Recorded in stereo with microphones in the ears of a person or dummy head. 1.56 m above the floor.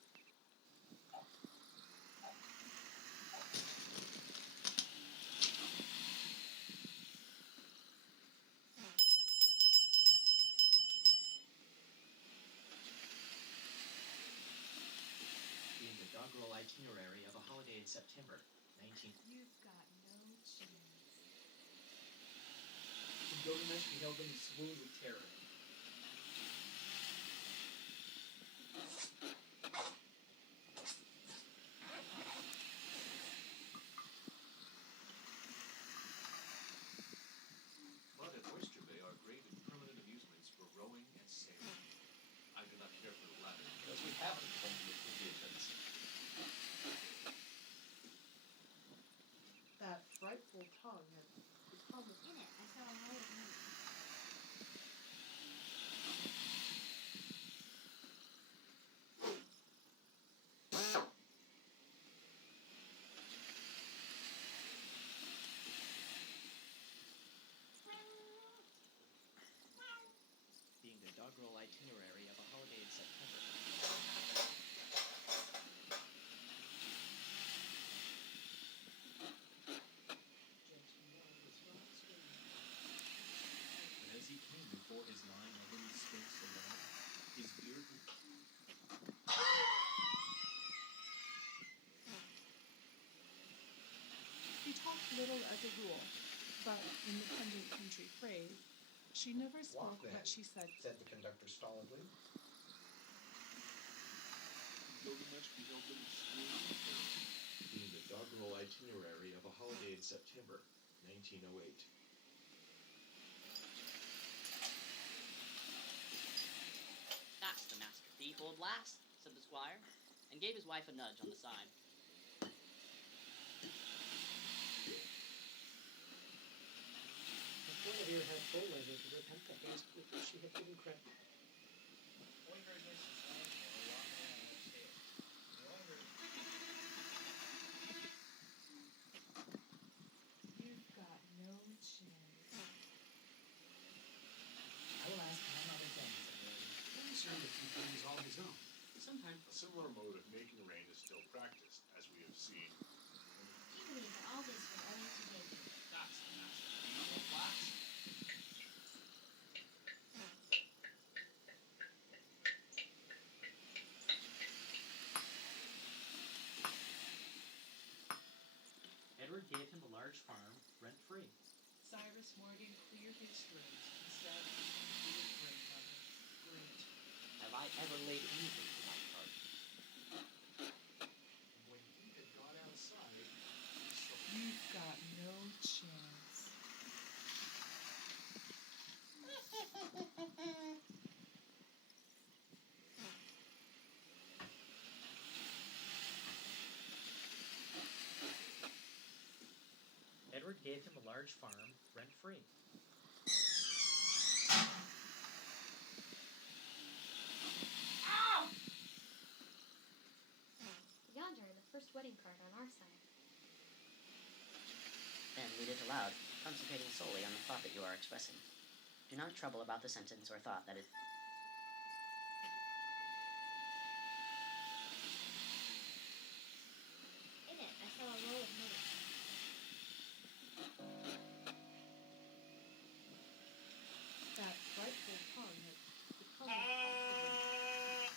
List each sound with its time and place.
1.1 s ticking: 35° left (ahead or behind), 1.4 m
3.5 s crumpling: 55° left (ahead or behind), 0.5 m
9.0 s a bell: 55° right (ahead or behind), 0.8 m
15.8 s a man speaking: 75° left (ahead or behind), 2.5 m
19.2 s a woman speaking: 55° left (ahead or behind), 0.8 m
23.3 s a man speaking: 70° left (ahead or behind), 1.8 m
28.8 s a zipper: 5° right (ahead or behind), 0.6 m
33.7 s knocking: 60° left (ahead or behind), 0.9 m
38.2 s a man speaking: 65° left (ahead or behind), 1.8 m
43.8 s a man speaking: 15° left (ahead or behind), 1.4 m
49.8 s a woman speaking: 45° left (ahead or behind), 1.2 m
52.2 s a woman speaking: 70° left (ahead or behind), 2 m
59.2 s a whoosh: 80° left, 1.6 m
60.7 s a drill: 75° left (ahead or behind), 0.6 m
67.8 s a cat meowing: 65° left (ahead or behind), 2.5 m
70.8 s a man speaking: 45° left (ahead or behind), 0.5 m
73.7 s cutlery clinking: 45° left (ahead or behind), 1.5 m
80.6 s a woman speaking: 75° left (ahead or behind), 2 m
84.0 s a man speaking: 85° left, 1.3 m
88.1 s a cough: 85° left, 1.7 m
94.7 s a woman speaking: 55° left (ahead or behind), 0.6 m
99.7 s a man speaking: 35° left (ahead or behind), 1.3 m
104.9 s a man speaking: 40° right (ahead or behind), 0.6 m
107.7 s a man speaking: 80° left, 1.9 m
113.4 s keys jangling: 40° right (ahead or behind), 0.8 m
117.4 s a man speaking: 5° left (ahead or behind), 0.6 m
121.2 s a pop: 70° left (ahead or behind), 1.0 m
127.7 s a man speaking: 60° right (ahead or behind), 0.7 m
131.1 s a gunshot: 70° left (ahead or behind), 2 m
132.4 s a man speaking: 45° left (ahead or behind), 1.4 m
136.2 s a violin: 85° left, 1.8 m
140.5 s a woman speaking: 40° left (ahead or behind), 1.3 m
145.0 s a man speaking: 75° left (ahead or behind), 1.8 m
147.0 s a man speaking: 55° left (ahead or behind), 2 m
149.5 s a man speaking: 55° left (ahead or behind), 2 m
153.7 s a woman speaking: 90° left, 2.0 m
155.9 s a man speaking: 60° left (ahead or behind), 1.9 m
158.3 s dripping: 70° left (ahead or behind), 2.5 m
165.2 s a chime: 55° left (ahead or behind), 0.7 m
169.2 s a man speaking: 10° right (ahead or behind), 1.3 m
171.8 s a woman speaking: 40° left (ahead or behind), 1.2 m
177.4 s a man speaking: 20° right (ahead or behind), 0.7 m
181.5 s a man speaking: 75° left (ahead or behind), 2 m
184.3 s a woman speaking: 45° left (ahead or behind), 0.8 m
187.2 s a dropped coin: 45° left (ahead or behind), 2.5 m
189.2 s laughter: centre (ahead or behind), 1.4 m
194.4 s a drawer: 75° left (ahead or behind), 3 m
200.3 s a man speaking: 5° left (ahead or behind), 0.8 m
203.3 s a door slam: 75° left (ahead or behind), 2.5 m
208.0 s a shout: 20° right (ahead or behind), 1.0 m
211.1 s a woman speaking: 30° left (ahead or behind), 1.0 m
215.4 s a man speaking: 5° left (ahead or behind), 0.5 m
220.9 s a flute: 15° left (ahead or behind), 0.7 m
227.5 s a woman speaking: 40° left (ahead or behind), 1.4 m
230.8 s a piano: 15° left (ahead or behind), 0.7 m
234.4 s a woman speaking: 50° left (ahead or behind), 0.8 m
236.5 s singing: 65° left (ahead or behind), 3 m